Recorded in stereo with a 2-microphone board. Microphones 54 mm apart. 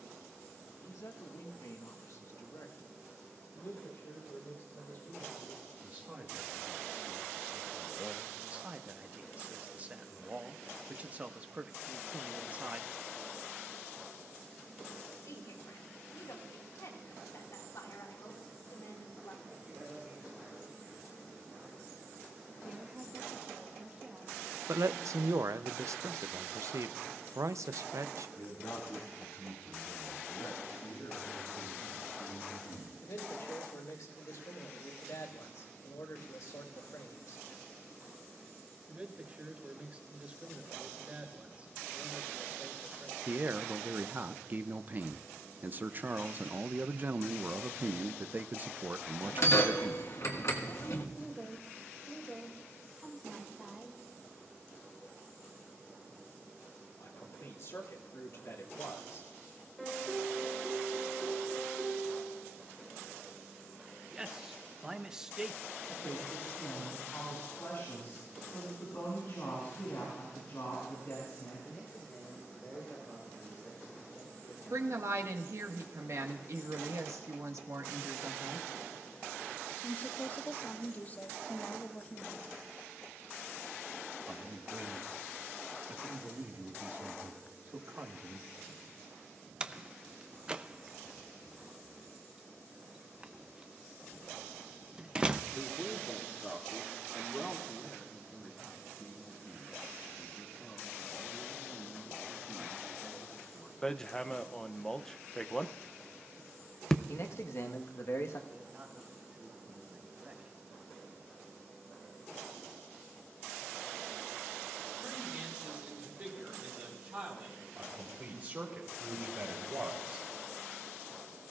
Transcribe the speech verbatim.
Is that the wing main offices directly? Inside that idea is the satin wall, which itself is perfectly clean inside. But let Signora the discretion proceed, for I suspect she is not the pictures were mixed indiscriminately with the bad ones, in order to assort the frames. The good pictures were mixed indiscriminately with the bad ones, in order to assort the frames. The air, though very hot, gave no pain, and Sir Charles and all the other gentlemen were of opinion that they could support a much better heat. Circuit proved that it was. Yes, by mistake. The face was thin, all expressionless, so that the bony jaw stood out like the jaw of a death's head. Bring the light in here, he commanded eagerly as he once more entered the hut. And to go to the side and do so, Signora would work me out. I am afraid I couldn't believe you would be so good. So kind to me. Behold that castle, and Ralph the heir was very happy to see his king, and Sir Charles and all the other gentlemen were of opinion that they could support. Sledgehammer on mulch. Take one. He next examined the various items not looking to it in the right direction. Turning dances into figure is a childish. A complete circuit proved that it was.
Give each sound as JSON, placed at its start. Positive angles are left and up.
{"t": 0.8, "sound": "a man speaking", "side_deg": 75, "distance_m": 1.5}
{"t": 3.5, "sound": "a man speaking", "side_deg": 55, "distance_m": 3.5}
{"t": 5.8, "sound": "a man speaking", "side_deg": -35, "distance_m": 1.4}
{"t": 8.4, "sound": "a man speaking", "side_deg": -30, "distance_m": 0.8}
{"t": 15.2, "sound": "a woman speaking", "side_deg": 75, "distance_m": 3.5}
{"t": 19.4, "sound": "a man speaking", "side_deg": -15, "distance_m": 4.5}
{"t": 22.6, "sound": "a woman speaking", "side_deg": -30, "distance_m": 1.5}
{"t": 24.7, "sound": "a man speaking", "side_deg": -70, "distance_m": 0.6}
{"t": 28.4, "sound": "a man speaking", "side_deg": 70, "distance_m": 2.5}
{"t": 30.8, "sound": "a man speaking", "side_deg": 60, "distance_m": 7.0}
{"t": 33.0, "sound": "a man speaking", "side_deg": 75, "distance_m": 2.5}
{"t": 38.9, "sound": "a man speaking", "side_deg": -30, "distance_m": 4.5}
{"t": 43.3, "sound": "a man speaking", "side_deg": -35, "distance_m": 0.5}
{"t": 49.2, "sound": "a bell", "side_deg": 65, "distance_m": 1.6}
{"t": 51.1, "sound": "a woman speaking", "side_deg": -5, "distance_m": 2.5}
{"t": 57.0, "sound": "a man speaking", "side_deg": 70, "distance_m": 2.5}
{"t": 59.8, "sound": "a piano", "side_deg": 5, "distance_m": 3.0}
{"t": 64.1, "sound": "a man speaking", "side_deg": -15, "distance_m": 0.8}
{"t": 65.9, "sound": "a man speaking", "side_deg": 40, "distance_m": 6.0}
{"t": 71.6, "sound": "a man speaking", "side_deg": 15, "distance_m": 4.0}
{"t": 74.7, "sound": "a woman speaking", "side_deg": -70, "distance_m": 1.5}
{"t": 79.8, "sound": "a woman speaking", "side_deg": 35, "distance_m": 0.8}
{"t": 84.3, "sound": "a man speaking", "side_deg": -45, "distance_m": 1.4}
{"t": 89.6, "sound": "a door slam", "side_deg": -20, "distance_m": 0.6}
{"t": 95.5, "sound": "a man speaking", "side_deg": 0, "distance_m": 1.3}
{"t": 97.7, "sound": "a man speaking", "side_deg": 30, "distance_m": 1.2}
{"t": 103.8, "sound": "hammering", "side_deg": 15, "distance_m": 0.5}
{"t": 107.1, "sound": "a man speaking", "side_deg": 60, "distance_m": 1.3}
{"t": 108.5, "sound": "a man speaking", "side_deg": -30, "distance_m": 4.0}
{"t": 115.0, "sound": "a man speaking", "side_deg": -30, "distance_m": 5.0}
{"t": 117.8, "sound": "a man speaking", "side_deg": -30, "distance_m": 3.5}